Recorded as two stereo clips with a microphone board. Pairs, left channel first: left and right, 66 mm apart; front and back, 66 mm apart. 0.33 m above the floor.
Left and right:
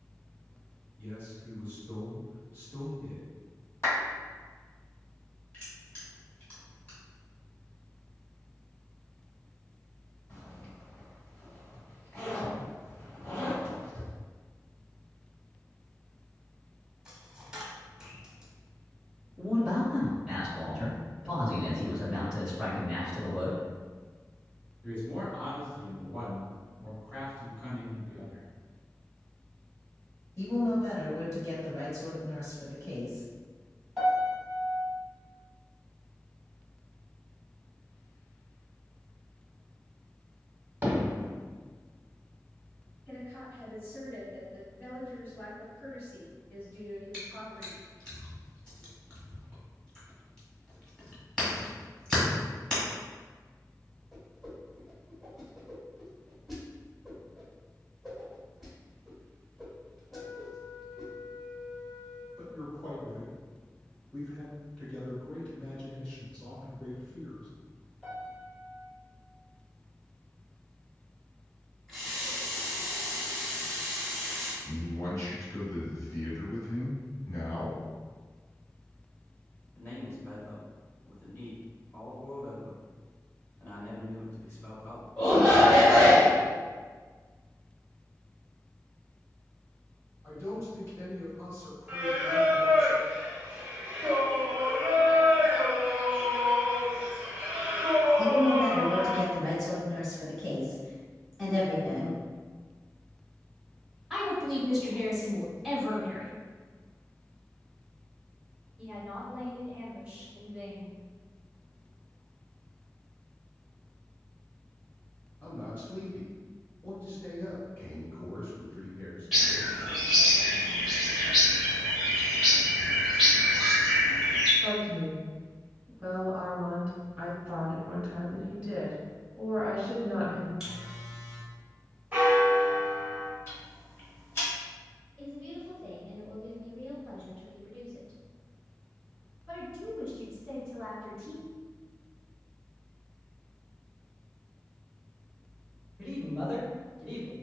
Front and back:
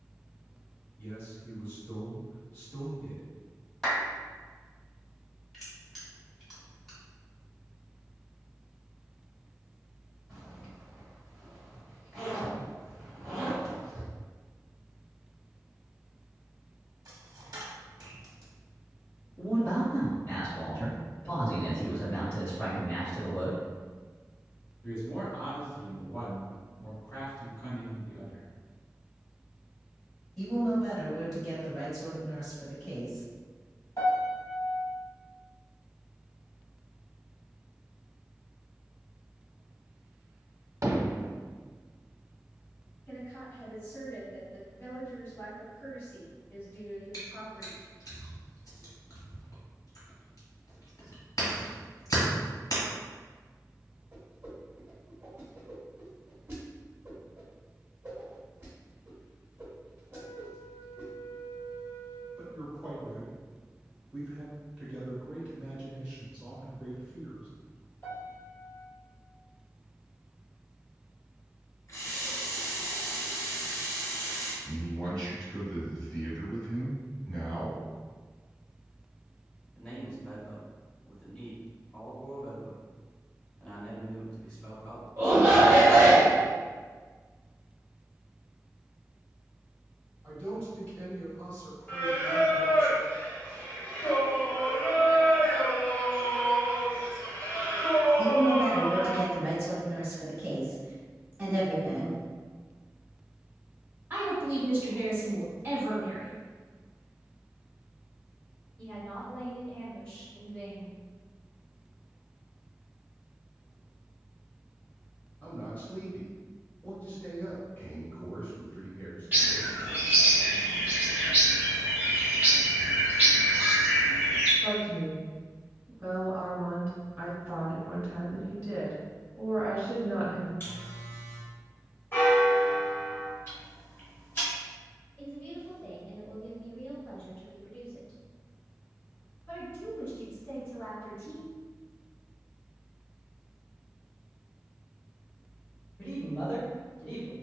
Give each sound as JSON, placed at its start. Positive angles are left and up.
{"t": 1.0, "sound": "a man speaking", "azimuth_deg": 50, "distance_m": 1.5}
{"t": 3.8, "sound": "a clap", "azimuth_deg": 80, "distance_m": 1.6}
{"t": 5.5, "sound": "crushing", "azimuth_deg": 85, "distance_m": 1.2}
{"t": 10.3, "sound": "a zipper", "azimuth_deg": 95, "distance_m": 1.7}
{"t": 17.1, "sound": "a dropped coin", "azimuth_deg": -165, "distance_m": 0.7}
{"t": 19.4, "sound": "a man speaking", "azimuth_deg": -25, "distance_m": 1.5}
{"t": 24.8, "sound": "a man speaking", "azimuth_deg": 35, "distance_m": 1.3}
{"t": 30.4, "sound": "a woman speaking", "azimuth_deg": 80, "distance_m": 1.6}
{"t": 34.0, "sound": "a piano", "azimuth_deg": -10, "distance_m": 1.1}
{"t": 40.8, "sound": "hammering", "azimuth_deg": -145, "distance_m": 0.7}
{"t": 43.1, "sound": "a woman speaking", "azimuth_deg": 50, "distance_m": 2.0}
{"t": 47.1, "sound": "chewing", "azimuth_deg": 10, "distance_m": 1.3}
{"t": 54.1, "sound": "a whoosh", "azimuth_deg": 175, "distance_m": 0.8}
{"t": 60.1, "sound": "a flute", "azimuth_deg": 120, "distance_m": 0.6}
{"t": 62.4, "sound": "a man speaking", "azimuth_deg": 135, "distance_m": 1.3}
{"t": 68.0, "sound": "a piano", "azimuth_deg": -10, "distance_m": 1.8}
{"t": 71.9, "sound": "a running tap", "azimuth_deg": 5, "distance_m": 1.0}
{"t": 74.6, "sound": "a man speaking", "azimuth_deg": 75, "distance_m": 1.5}
{"t": 79.8, "sound": "a man speaking", "azimuth_deg": 65, "distance_m": 1.0}
{"t": 85.2, "sound": "a shout", "azimuth_deg": 145, "distance_m": 1.0}
{"t": 90.2, "sound": "a woman speaking", "azimuth_deg": 60, "distance_m": 1.9}
{"t": 91.9, "sound": "singing", "azimuth_deg": -45, "distance_m": 0.7}
{"t": 98.2, "sound": "a woman speaking", "azimuth_deg": 160, "distance_m": 1.3}
{"t": 104.1, "sound": "a woman speaking", "azimuth_deg": -170, "distance_m": 1.1}
{"t": 108.8, "sound": "a woman speaking", "azimuth_deg": -55, "distance_m": 0.9}
{"t": 115.4, "sound": "a man speaking", "azimuth_deg": 45, "distance_m": 1.2}
{"t": 119.3, "sound": "a bird", "azimuth_deg": -170, "distance_m": 1.0}
{"t": 124.6, "sound": "a woman speaking", "azimuth_deg": -150, "distance_m": 1.1}
{"t": 130.6, "sound": "a buzzer", "azimuth_deg": -15, "distance_m": 0.9}
{"t": 132.1, "sound": "a bell", "azimuth_deg": -35, "distance_m": 0.9}
{"t": 133.5, "sound": "ticking", "azimuth_deg": 45, "distance_m": 1.0}
{"t": 135.2, "sound": "a woman speaking", "azimuth_deg": 35, "distance_m": 1.4}
{"t": 139.5, "sound": "a woman speaking", "azimuth_deg": -15, "distance_m": 1.3}
{"t": 146.0, "sound": "a man speaking", "azimuth_deg": -25, "distance_m": 0.9}